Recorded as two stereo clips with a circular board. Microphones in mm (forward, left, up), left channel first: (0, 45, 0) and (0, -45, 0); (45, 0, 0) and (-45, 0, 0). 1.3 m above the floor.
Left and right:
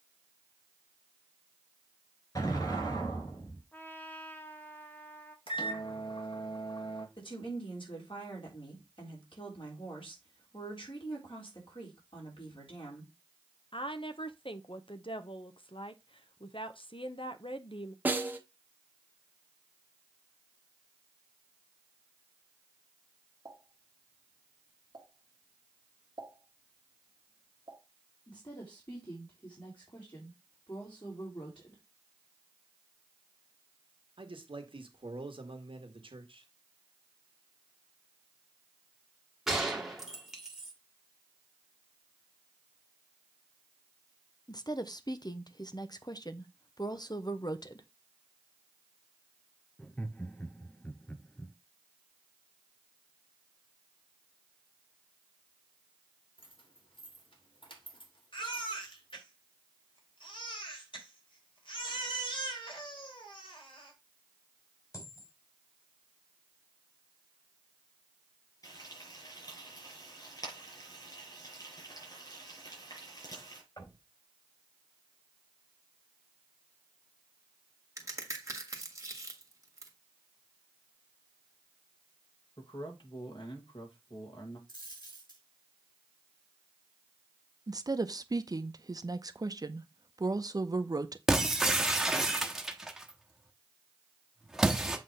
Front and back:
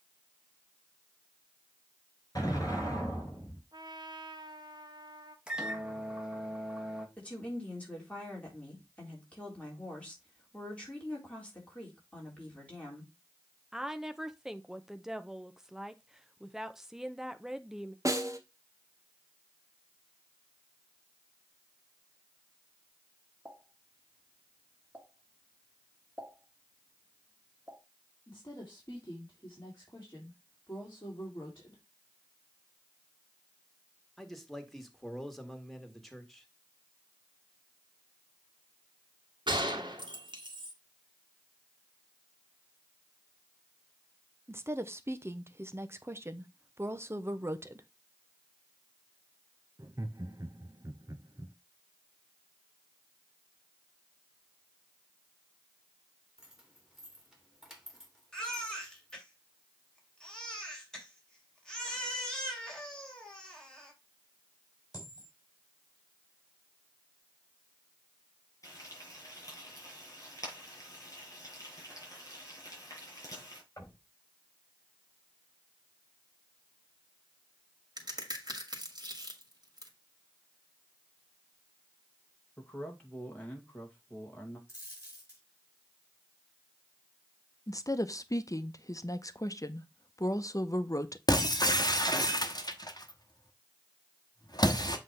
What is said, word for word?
The two Indians who had fired at me and had killed my horse were retreating across the creek on a beaver dam. I never think what the devil looks like without seeing that red demon. Instead of speaking to his next question, Borlsover roted. I dislike these quarrels among men of the church. Instead of speaking to his next question, Borlsover roted. For corruptible and incorruptible are not. Instead of speaking to his next question, Borlsover wrote.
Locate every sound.
2.4 s an explosion: 45° left, 4 m
3.7 s a trumpet: 160° left, 1.1 m
5.5 s a microwave: 100° left, 1.4 m
7.2 s a woman speaking: 75° left, 3.5 m
13.7 s a woman speaking: 95° left, 0.7 m
18.1 s a snare drum: 150° right, 1.0 m
23.4 s a pop: 110° right, 1.7 m
28.3 s a woman speaking: 55° left, 2.5 m
34.2 s a man speaking: 85° right, 1.5 m
39.5 s a gunshot: 175° right, 1.6 m
44.5 s a woman speaking: 125° left, 0.7 m
49.8 s laughter: 160° left, 0.6 m
56.4 s keys jangling: 95° left, 2.5 m
58.3 s a baby crying: 80° left, 2.5 m
64.9 s a dropped coin: 45° left, 3 m
68.6 s frying: 50° left, 4.5 m
73.8 s knocking: 55° left, 4 m
78.0 s a crack: 145° right, 1.9 m
82.6 s a man speaking: 70° left, 2 m
84.7 s a dropped coin: 55° left, 4 m
87.7 s a woman speaking: 45° right, 0.7 m
91.3 s breaking glass: 5° right, 1.0 m